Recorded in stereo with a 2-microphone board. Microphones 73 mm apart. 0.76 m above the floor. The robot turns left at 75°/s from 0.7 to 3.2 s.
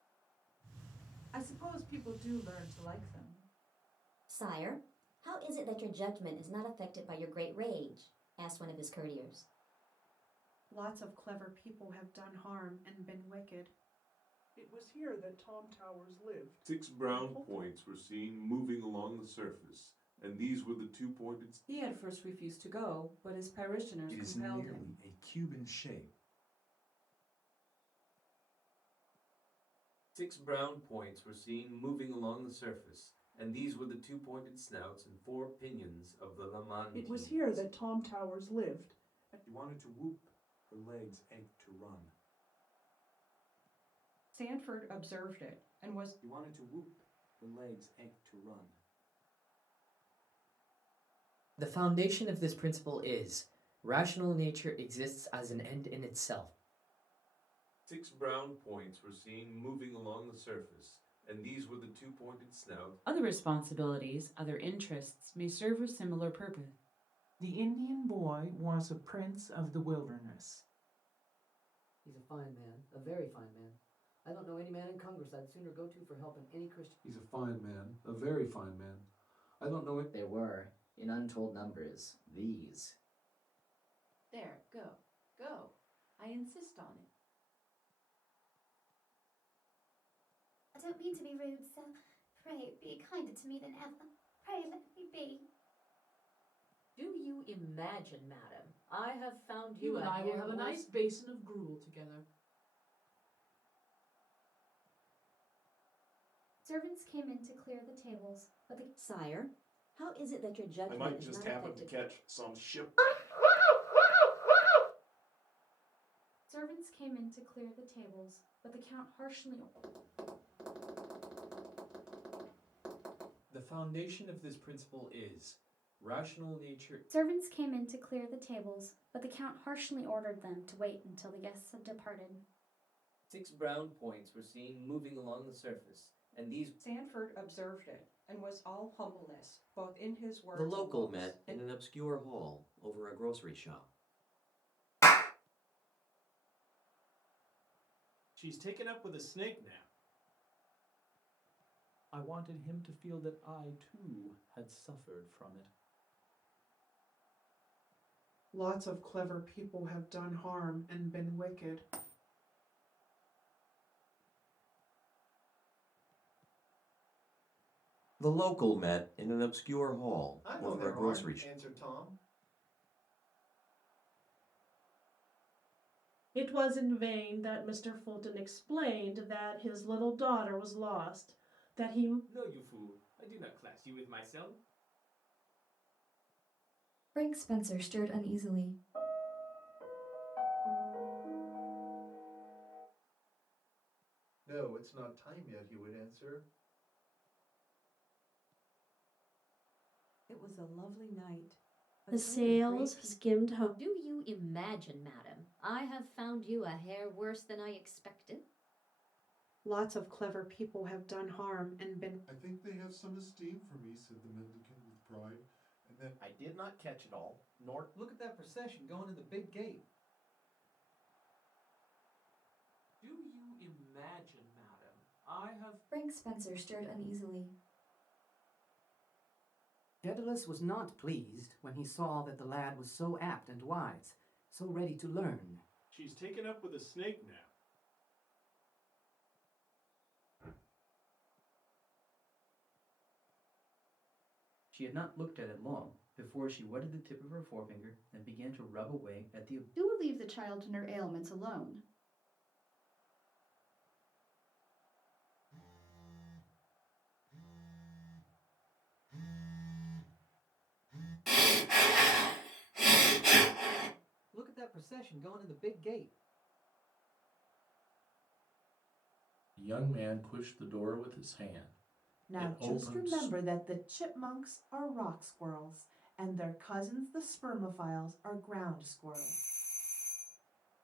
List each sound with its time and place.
1.3 s a woman speaking: straight behind, 1.5 m; by 3.5 s 40° left, 1.5 m
4.3 s a woman speaking: 60° right (ahead or behind), 0.7 m
10.7 s a woman speaking: 25° right (ahead or behind), 0.6 m
14.6 s a woman speaking: 25° left (ahead or behind), 1.5 m
16.6 s a man speaking: 40° right (ahead or behind), 0.6 m
21.7 s a woman speaking: 30° right (ahead or behind), 1.5 m
24.1 s a man speaking: 45° left (ahead or behind), 0.6 m
30.1 s a man speaking: 55° left (ahead or behind), 1.3 m
36.9 s a woman speaking: 40° left (ahead or behind), 1.2 m
39.5 s a man speaking: 35° left (ahead or behind), 0.9 m
44.3 s a woman speaking: 20° right (ahead or behind), 0.7 m
46.2 s a man speaking: 60° right (ahead or behind), 0.9 m
51.6 s a man speaking: 45° right (ahead or behind), 0.6 m
57.9 s a man speaking: 15° right (ahead or behind), 1.3 m
63.1 s a woman speaking: 20° right (ahead or behind), 0.5 m
67.4 s a woman speaking: 50° right (ahead or behind), 0.6 m
72.0 s a man speaking: 25° left (ahead or behind), 1.6 m
77.0 s a man speaking: 20° left (ahead or behind), 1.1 m
80.1 s a man speaking: 45° left (ahead or behind), 1.2 m
84.3 s a woman speaking: 15° right (ahead or behind), 1.2 m
90.7 s a woman speaking: 25° left (ahead or behind), 1.4 m
97.0 s a woman speaking: 25° left (ahead or behind), 1.5 m
99.8 s a woman speaking: 40° right (ahead or behind), 1.5 m
106.7 s a woman speaking: 35° right (ahead or behind), 1.5 m
109.0 s a woman speaking: 10° left (ahead or behind), 1.0 m
110.9 s a man speaking: 35° right (ahead or behind), 0.8 m
113.0 s a scream: 40° left (ahead or behind), 0.6 m
116.5 s a woman speaking: 25° left (ahead or behind), 1.1 m
119.8 s tapping: 10° right (ahead or behind), 1.0 m
123.5 s a man speaking: 35° right (ahead or behind), 1.1 m
127.1 s a woman speaking: 25° right (ahead or behind), 0.7 m
133.3 s a man speaking: 45° right (ahead or behind), 1.0 m
136.8 s a woman speaking: 35° left (ahead or behind), 1.1 m
140.5 s a man speaking: 5° left (ahead or behind), 0.7 m
145.0 s a clap: 35° left (ahead or behind), 0.6 m
148.4 s a man speaking: 45° right (ahead or behind), 0.7 m
152.1 s a man speaking: 5° right (ahead or behind), 0.5 m
158.5 s a woman speaking: 10° left (ahead or behind), 1.1 m
161.9 s a dropped coin: 25° right (ahead or behind), 0.5 m
168.2 s a man speaking: 40° left (ahead or behind), 0.5 m
170.4 s a man speaking: 35° left (ahead or behind), 1.2 m
176.3 s a woman speaking: 45° right (ahead or behind), 0.5 m
182.3 s a man speaking: 45° right (ahead or behind), 0.6 m
187.2 s a woman speaking: centre (ahead or behind), 1.1 m
188.9 s a piano: 40° left (ahead or behind), 1.3 m
194.5 s a man speaking: 35° right (ahead or behind), 1.2 m
200.3 s a woman speaking: 35° left (ahead or behind), 0.6 m
202.1 s a woman speaking: centre (ahead or behind), 0.6 m
203.8 s a woman speaking: 10° left (ahead or behind), 0.6 m
209.7 s a woman speaking: 10° left (ahead or behind), 0.6 m
212.3 s a man speaking: 10° right (ahead or behind), 1.0 m
216.2 s a man speaking: 25° right (ahead or behind), 0.8 m
217.9 s a man speaking: centre (ahead or behind), 0.8 m
223.0 s a woman speaking: 35° right (ahead or behind), 1.2 m
225.9 s a woman speaking: 35° right (ahead or behind), 1.2 m
230.0 s a man speaking: 30° left (ahead or behind), 0.6 m
235.9 s a man speaking: 20° left (ahead or behind), 1.2 m
240.4 s a whoosh: 30° right (ahead or behind), 0.8 m
244.7 s a man speaking: 20° right (ahead or behind), 0.8 m
249.8 s a woman speaking: 10° right (ahead or behind), 0.6 m
255.5 s a phone buzzing: 15° left (ahead or behind), 1.4 m
261.3 s breathing: 5° left (ahead or behind), 1.1 m
264.3 s a man speaking: 5° left (ahead or behind), 0.7 m
269.6 s a man speaking: 20° right (ahead or behind), 1.4 m
272.3 s a woman speaking: 20° right (ahead or behind), 0.8 m
279.1 s a doorbell: 40° left (ahead or behind), 1.3 m